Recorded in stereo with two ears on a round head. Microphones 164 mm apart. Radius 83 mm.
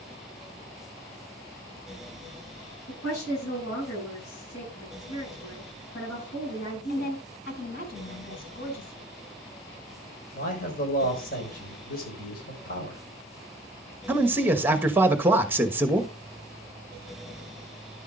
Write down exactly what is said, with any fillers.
The question is no longer one of sacred territory, but of a holy idea. And then I can imagine that it's gorgeous. Why has the law sanctioned this abuse of power? Come and see us after five o'clock, said Sybil.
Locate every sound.
2.9 s a woman speaking: 80° left, 8 m
6.9 s a woman speaking: 60° left (ahead or behind), 5.5 m
10.3 s a man speaking: 50° left (ahead or behind), 4 m
14.1 s a man speaking: 10° right (ahead or behind), 1.1 m